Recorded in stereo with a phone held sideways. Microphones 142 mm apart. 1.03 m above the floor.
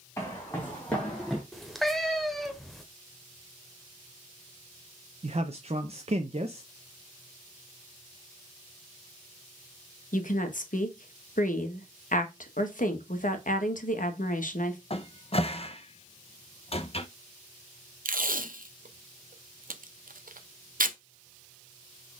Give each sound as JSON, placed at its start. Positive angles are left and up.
{"t": 0.2, "sound": "footsteps", "side_deg": 15, "distance_m": 3.5}
{"t": 1.5, "sound": "a cat meowing", "side_deg": 0, "distance_m": 0.9}
{"t": 5.2, "sound": "a man speaking", "side_deg": -50, "distance_m": 0.5}
{"t": 10.1, "sound": "a woman speaking", "side_deg": 70, "distance_m": 1.0}
{"t": 14.9, "sound": "a cupboard door", "side_deg": 45, "distance_m": 0.5}
{"t": 18.1, "sound": "tape being pulled", "side_deg": -80, "distance_m": 0.5}